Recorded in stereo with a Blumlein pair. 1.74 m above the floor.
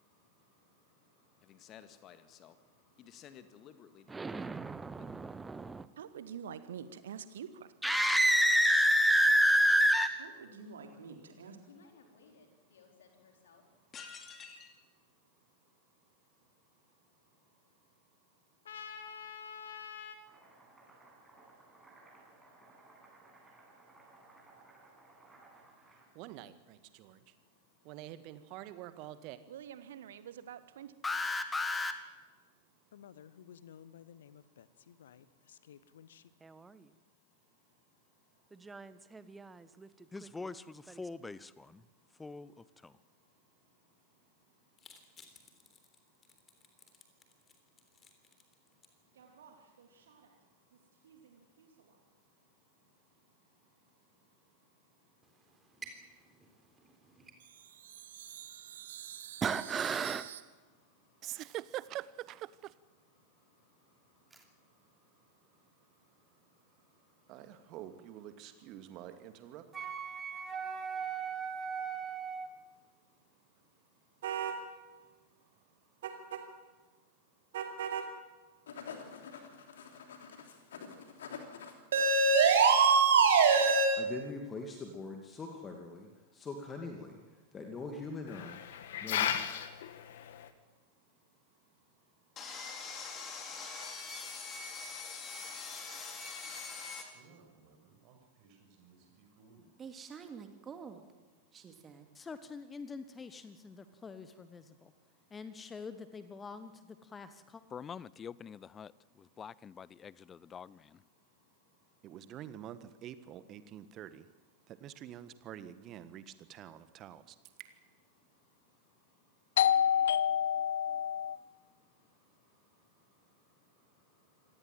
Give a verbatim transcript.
Having satisfied himself, he descended deliberately to the ground. How would you like me to ask you questions? How would you like me to ask you? You might have waited, Theo said to herself. One night, writes George, when they had been hard at work all day, William Henry was about twenty. Her mother, who was known by the name of Betsy Wright, escaped when she... How are you? The giant's heavy eyes lifted His quickly, voice was a full bass one, full of tone. I hope you will excuse my interruption. I then replaced the board so cleverly, so cunningly, that no human eye, no They shine like gold, she said. Certain indentations in their clothes were visible and showed that they belonged to the class called... For a moment, the opening of the hut was blackened by the exit of the dogman. It was during the month of April, eighteen thirty, that Mister Young's party again reached the town of Taos.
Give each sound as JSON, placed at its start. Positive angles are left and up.
{"t": 1.4, "sound": "a man speaking", "azimuth_deg": 35, "distance_m": 1.9}
{"t": 4.1, "sound": "an explosion", "azimuth_deg": -10, "distance_m": 0.8}
{"t": 6.0, "sound": "a woman speaking", "azimuth_deg": -60, "distance_m": 1.4}
{"t": 7.8, "sound": "a scream", "azimuth_deg": 0, "distance_m": 0.7}
{"t": 10.2, "sound": "a woman speaking", "azimuth_deg": -65, "distance_m": 3.5}
{"t": 11.7, "sound": "a woman speaking", "azimuth_deg": 60, "distance_m": 4.5}
{"t": 13.9, "sound": "dishes clattering", "azimuth_deg": 25, "distance_m": 2.5}
{"t": 18.6, "sound": "a trumpet", "azimuth_deg": 65, "distance_m": 2.0}
{"t": 20.2, "sound": "chopping", "azimuth_deg": -5, "distance_m": 9.5}
{"t": 26.1, "sound": "a man speaking", "azimuth_deg": -40, "distance_m": 1.6}
{"t": 29.5, "sound": "a woman speaking", "azimuth_deg": -60, "distance_m": 1.4}
{"t": 31.0, "sound": "an alarm", "azimuth_deg": 15, "distance_m": 1.7}
{"t": 32.9, "sound": "a woman speaking", "azimuth_deg": 60, "distance_m": 1.0}
{"t": 36.4, "sound": "a woman speaking", "azimuth_deg": -10, "distance_m": 1.3}
{"t": 40.1, "sound": "a man speaking", "azimuth_deg": 10, "distance_m": 0.9}
{"t": 44.8, "sound": "crushing", "azimuth_deg": 20, "distance_m": 3.5}
{"t": 49.1, "sound": "a woman speaking", "azimuth_deg": -65, "distance_m": 3.0}
{"t": 55.2, "sound": "a squeak", "azimuth_deg": -15, "distance_m": 3.5}
{"t": 57.4, "sound": "a chime", "azimuth_deg": -60, "distance_m": 1.2}
{"t": 59.4, "sound": "breathing", "azimuth_deg": -20, "distance_m": 1.0}
{"t": 61.2, "sound": "a giggle", "azimuth_deg": -35, "distance_m": 0.6}
{"t": 64.3, "sound": "a camera shutter", "azimuth_deg": -10, "distance_m": 3.0}
{"t": 67.3, "sound": "a man speaking", "azimuth_deg": -40, "distance_m": 2.5}
{"t": 69.7, "sound": "a flute", "azimuth_deg": -20, "distance_m": 2.5}
{"t": 74.2, "sound": "a car horn", "azimuth_deg": -60, "distance_m": 3.0}
{"t": 78.7, "sound": "writing", "azimuth_deg": 60, "distance_m": 3.0}
{"t": 81.9, "sound": "a siren", "azimuth_deg": -65, "distance_m": 4.5}
{"t": 84.0, "sound": "a man speaking", "azimuth_deg": 20, "distance_m": 2.5}
{"t": 88.3, "sound": "a hiss", "azimuth_deg": 55, "distance_m": 1.6}
{"t": 92.4, "sound": "sawing", "azimuth_deg": 30, "distance_m": 4.0}
{"t": 97.1, "sound": "a man speaking", "azimuth_deg": -45, "distance_m": 6.5}
{"t": 99.8, "sound": "a woman speaking", "azimuth_deg": -20, "distance_m": 2.5}
{"t": 102.2, "sound": "a man speaking", "azimuth_deg": 20, "distance_m": 1.2}
{"t": 107.7, "sound": "a man speaking", "azimuth_deg": 25, "distance_m": 0.6}
{"t": 112.0, "sound": "a man speaking", "azimuth_deg": -35, "distance_m": 1.4}
{"t": 117.5, "sound": "dripping", "azimuth_deg": -40, "distance_m": 1.5}
{"t": 119.6, "sound": "a doorbell", "azimuth_deg": 60, "distance_m": 0.6}